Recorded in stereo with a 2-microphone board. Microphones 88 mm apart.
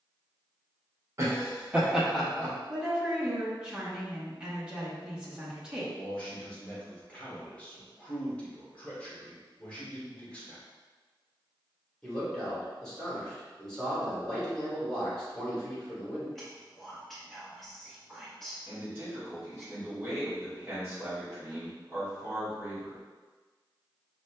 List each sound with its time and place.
1.2 s laughter: 35° right (ahead or behind), 0.9 m; by 2.5 s 15° left (ahead or behind), 0.9 m
2.7 s a woman speaking: 10° right (ahead or behind), 0.9 m
6.0 s a man speaking: 15° left (ahead or behind), 1.5 m
12.0 s a man speaking: 5° left (ahead or behind), 1.8 m
16.4 s whispering: 5° left (ahead or behind), 0.7 m
18.7 s a man speaking: 30° right (ahead or behind), 1.9 m